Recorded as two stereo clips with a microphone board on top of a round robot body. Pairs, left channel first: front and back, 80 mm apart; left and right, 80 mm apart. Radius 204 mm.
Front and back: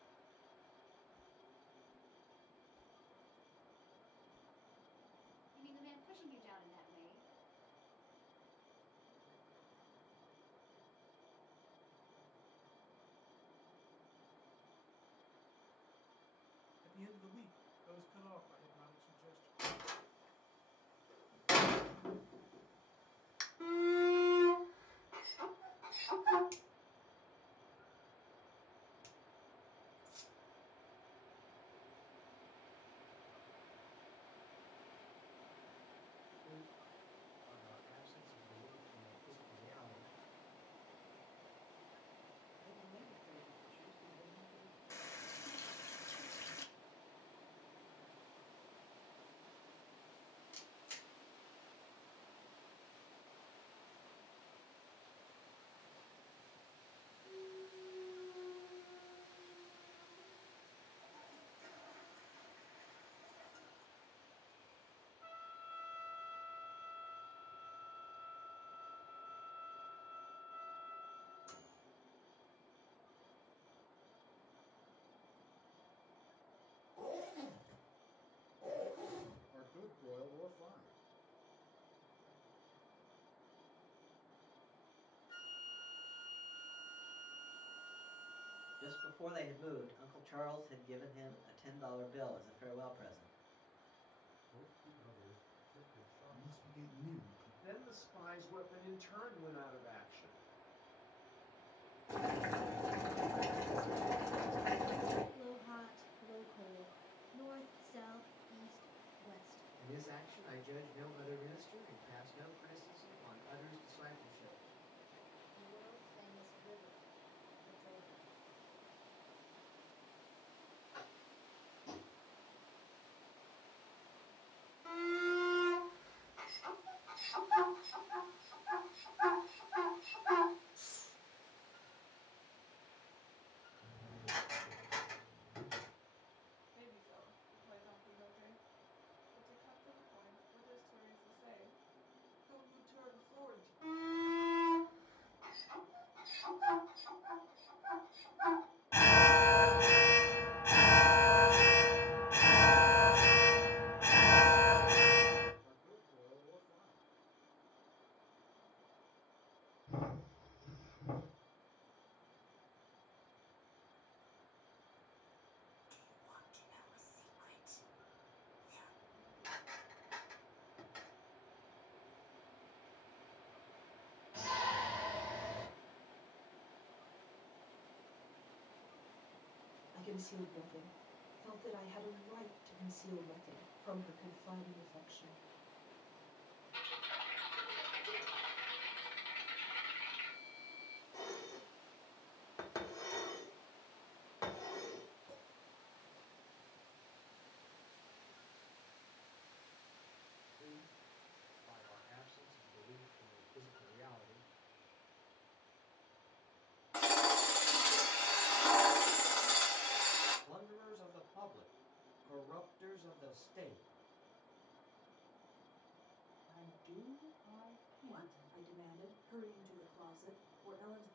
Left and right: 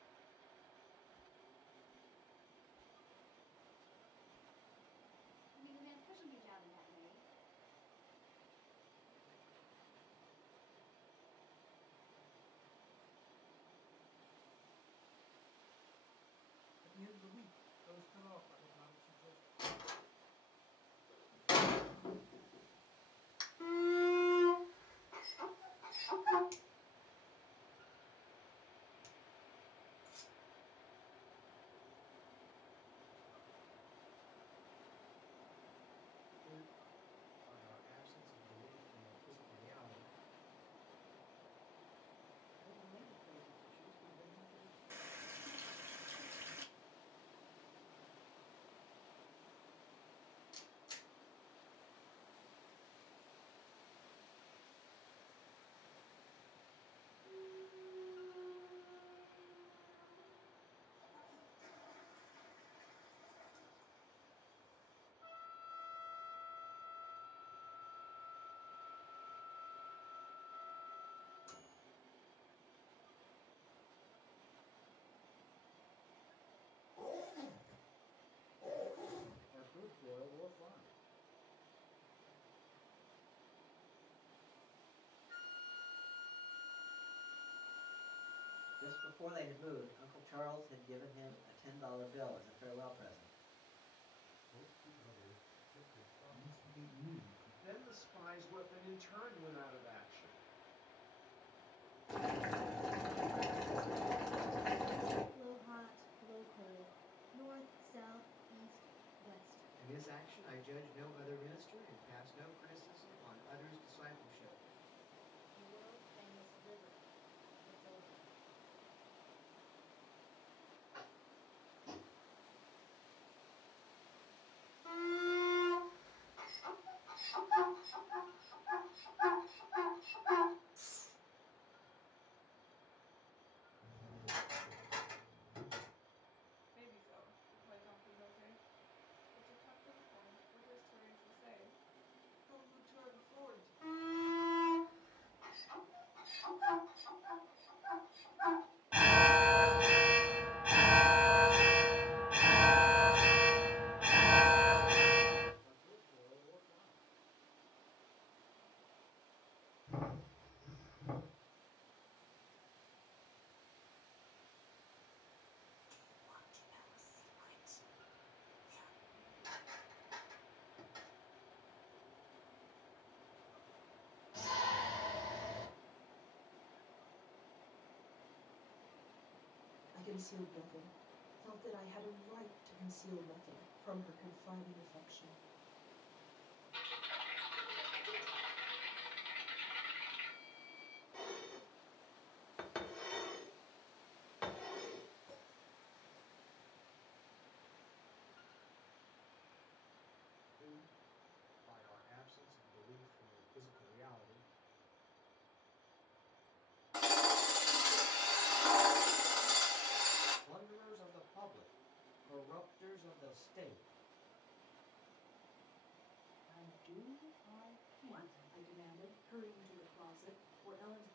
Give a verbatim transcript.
You mean the man pushing you down in that way? At the end of the week, I was cut off by hypnotic suggestion. Good, broiled or farmed. Just before they had moved, Uncle Charles had given him a ten dollar bill as a farewell present. Once we get you. Then the spy's weapon in turn went out of action. Blow hot, blow cold. North, south, east, west. In this action, I judge no other minister and pass no criticism on others' discipleship. The world-famous river, the Jordan. Maybe so, replied Don Quixote. But to cut to the point, what does Teresa say? Don't return to Florence. Are good, broiled or farmed. Want to know a secret? Here. I concealed nothing, felt that I had a right to conceal nothing from her confiding affection. By our absence of belief in their physical reality. Plunderers of the public, corrupters of the state. I do what I can, what? I demanded, hurrying to the closet, where Ellen's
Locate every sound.
1.1 s a whoosh: 160° right, 1.0 m
5.5 s a woman speaking: 75° right, 1.9 m
16.8 s a man speaking: 90° right, 1.1 m
19.6 s a door slam: 85° left, 1.3 m
23.6 s a shout: 135° left, 1.7 m
26.5 s a finger snap: 130° right, 1.1 m
30.1 s keys jangling: 150° left, 1.4 m
36.4 s a man speaking: 30° right, 1.6 m
42.6 s a man speaking: 85° left, 1.0 m
44.9 s a running tap: 40° right, 0.6 m
50.5 s a camera shutter: 70° left, 1.0 m
57.2 s a clunk: 55° right, 0.6 m
61.0 s a toilet flushing: 125° left, 1.2 m
65.2 s a trumpet: 110° right, 1.0 m
71.5 s a microwave: 135° left, 1.4 m
77.0 s a zipper: 125° left, 1.6 m
79.5 s a man speaking: 100° left, 0.8 m
85.3 s a flute: 40° right, 0.9 m
88.8 s a man speaking: 100° right, 1.3 m
94.5 s a man speaking: 155° left, 2 m
96.3 s a man speaking: 90° right, 0.9 m
97.6 s a woman speaking: 50° right, 1.1 m
102.1 s boiling: 175° left, 1.5 m
105.3 s a woman speaking: 80° right, 0.8 m
109.8 s a man speaking: 170° left, 1.5 m
115.5 s a woman speaking: 30° left, 1.1 m
120.9 s tapping: 45° right, 0.6 m
124.8 s a shout: 90° left, 1.3 m
130.8 s breathing: 30° right, 0.6 m
133.8 s dishes clattering: 85° right, 1.6 m
136.8 s a woman speaking: 160° left, 1.9 m
142.5 s a woman speaking: 165° left, 1.8 m
143.8 s a shout: 155° left, 1.9 m
148.9 s an alarm: 30° right, 0.6 m
155.6 s a man speaking: 70° left, 1.0 m
159.9 s a crack: 10° left, 0.6 m
165.9 s whispering: 55° right, 1.2 m
169.0 s dishes clattering: 105° right, 1.0 m
174.3 s a shout: 115° left, 1.8 m
179.9 s a woman speaking: 55° left, 1.1 m
186.7 s typing on a keyboard: 30° right, 1.4 m
191.1 s dishes clattering: 20° left, 0.9 m
195.3 s a clink: 25° right, 1.6 m
200.6 s a man speaking: 115° right, 1.4 m
206.9 s hammering: 65° right, 1.6 m
210.5 s a man speaking: 125° left, 1.8 m
216.5 s a woman speaking: straight behind, 1.8 m
218.1 s a woman speaking: 165° left, 1.4 m